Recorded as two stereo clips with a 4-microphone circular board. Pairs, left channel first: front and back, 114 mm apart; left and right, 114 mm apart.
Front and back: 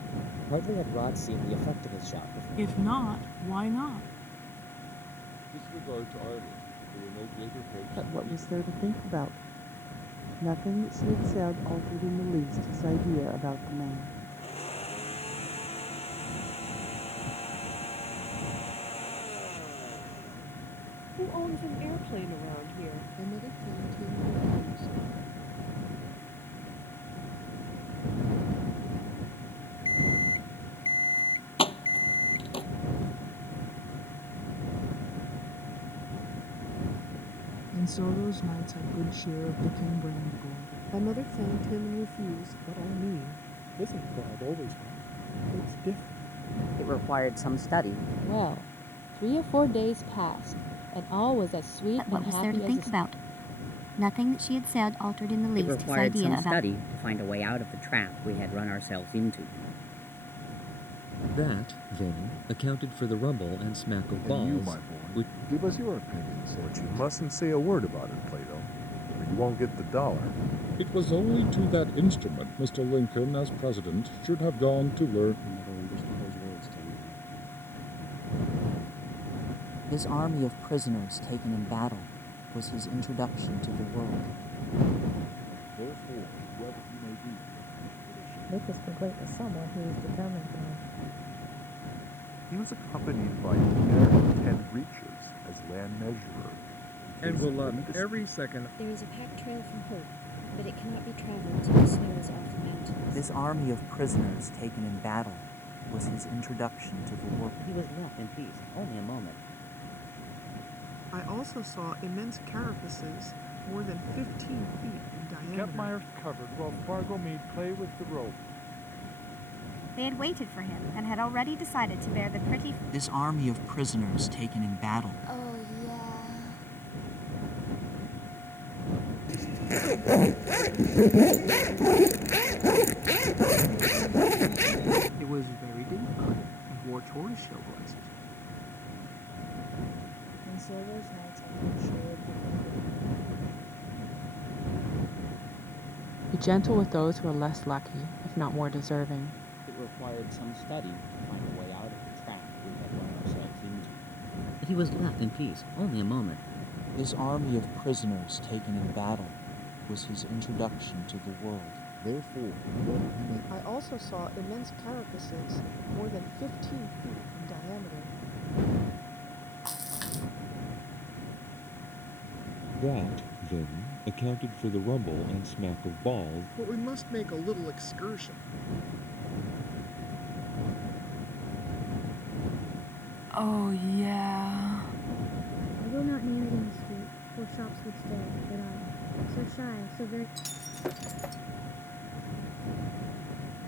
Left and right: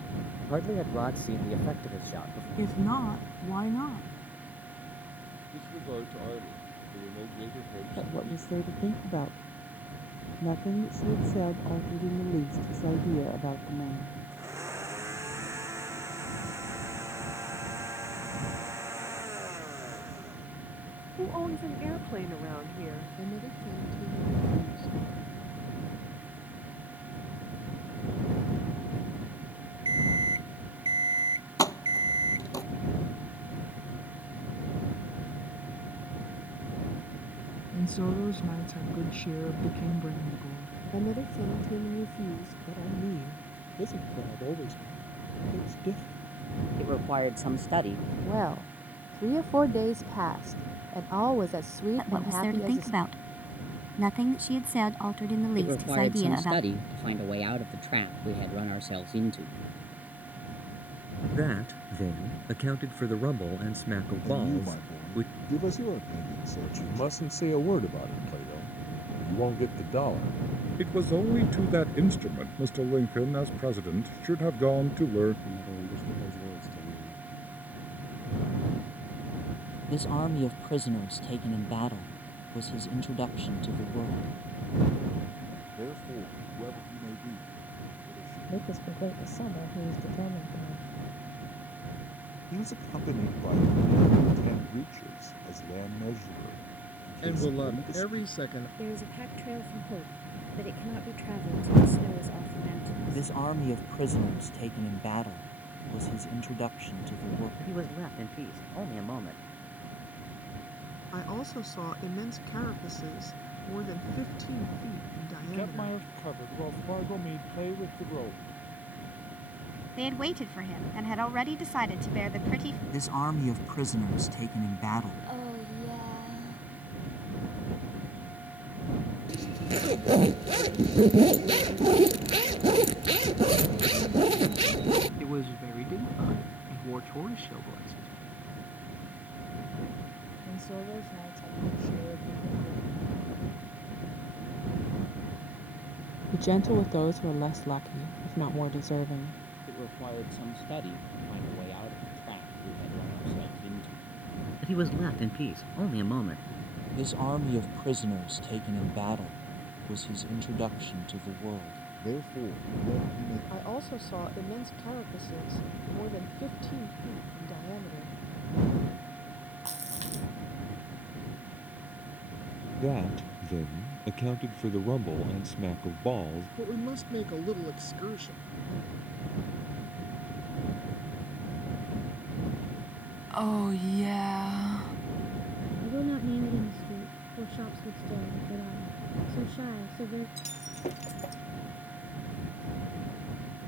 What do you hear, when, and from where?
0.5 s a man speaking: 10° left; by 2.5 s 20° left
2.6 s a woman speaking: 95° left
5.5 s a man speaking: 50° right
8.0 s a woman speaking: 125° left
14.3 s a blender: 25° right
21.2 s a woman speaking: 15° right
23.2 s a woman speaking: 45° left
29.9 s an alarm clock: 40° right
31.6 s keys jangling: 30° left
37.7 s a woman speaking: 20° left
40.9 s a woman speaking: 90° left
42.7 s a man speaking: 110° left
46.8 s a man speaking: 55° right
48.2 s a woman speaking: 25° right
52.0 s a woman speaking: 130° right
55.6 s a man speaking: 70° right
61.3 s a man speaking: 25° right
64.2 s a man speaking: 105° left
66.6 s a man speaking: 70° left
70.8 s a man speaking: 25° right
75.5 s a man speaking: 30° left
79.9 s a man speaking: 60° left
85.7 s a man speaking: 25° right
88.5 s a woman speaking: 110° left
92.5 s a man speaking: 75° left
97.2 s a woman speaking: 65° left
98.8 s a woman speaking: 20° right
103.1 s a man speaking: 65° left
107.6 s a man speaking: 5° right
111.1 s a woman speaking: 130° left
115.4 s a man speaking: 105° left
120.0 s a woman speaking: 25° right
122.9 s a man speaking: 90° left
125.2 s a woman speaking: 55° right
129.3 s a zipper: 65° right
135.2 s a man speaking: 150° right
140.4 s a woman speaking: 10° left
146.3 s a woman speaking: 85° left
149.7 s a man speaking: 50° left
154.6 s a man speaking: 15° left
157.0 s a man speaking: 50° right
162.0 s a man speaking: 140° left
163.5 s a woman speaking: 50° left
169.7 s a splash: 90° right
172.8 s a man speaking: 5° right
176.6 s a woman speaking: 80° right
183.3 s a woman speaking: 175° right
185.8 s a woman speaking: 55° right
190.4 s breaking glass: 90° left